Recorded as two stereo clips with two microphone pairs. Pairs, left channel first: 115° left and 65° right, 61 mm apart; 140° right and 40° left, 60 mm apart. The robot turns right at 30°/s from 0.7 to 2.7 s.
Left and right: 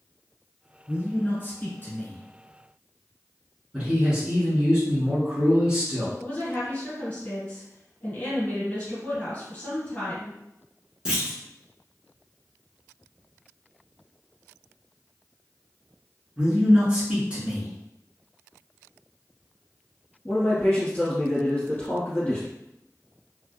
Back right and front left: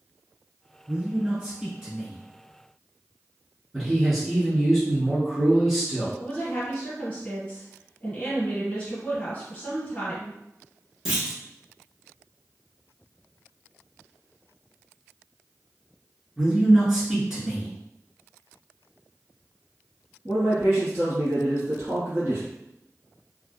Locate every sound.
0.9 s a man speaking: 90° left, 1.2 m; by 2.2 s 130° left, 1.2 m
3.7 s a man speaking: 35° right, 1.0 m
6.2 s a woman speaking: 165° left, 1.3 m
11.1 s a clunk: 20° right, 0.9 m
16.4 s a man speaking: 30° right, 1.1 m
20.2 s a man speaking: 60° left, 1.3 m